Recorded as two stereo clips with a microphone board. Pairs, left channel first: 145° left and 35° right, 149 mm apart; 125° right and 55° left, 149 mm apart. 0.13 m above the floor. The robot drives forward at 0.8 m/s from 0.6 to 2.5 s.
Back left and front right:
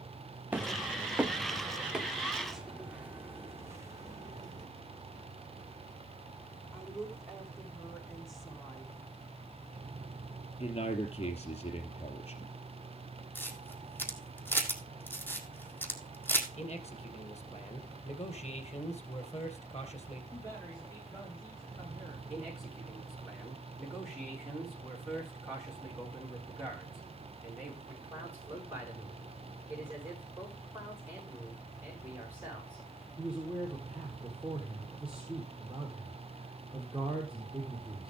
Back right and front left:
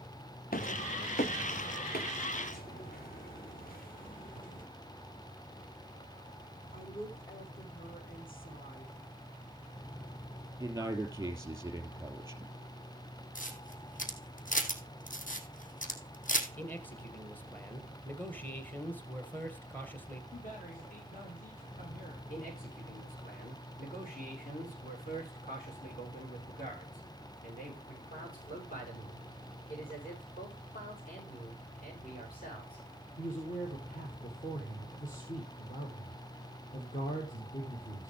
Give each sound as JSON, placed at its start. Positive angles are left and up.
{"t": 0.5, "sound": "footsteps", "azimuth_deg": -115, "distance_m": 1.1}
{"t": 6.7, "sound": "a woman speaking", "azimuth_deg": -125, "distance_m": 5.0}
{"t": 10.6, "sound": "a man speaking", "azimuth_deg": 120, "distance_m": 2.5}
{"t": 13.3, "sound": "a camera shutter", "azimuth_deg": -140, "distance_m": 1.9}
{"t": 16.6, "sound": "a man speaking", "azimuth_deg": 160, "distance_m": 2.5}
{"t": 20.3, "sound": "a man speaking", "azimuth_deg": -145, "distance_m": 8.0}
{"t": 22.3, "sound": "a man speaking", "azimuth_deg": -125, "distance_m": 9.0}
{"t": 27.9, "sound": "a man speaking", "azimuth_deg": -110, "distance_m": 7.0}
{"t": 33.2, "sound": "a man speaking", "azimuth_deg": -115, "distance_m": 3.0}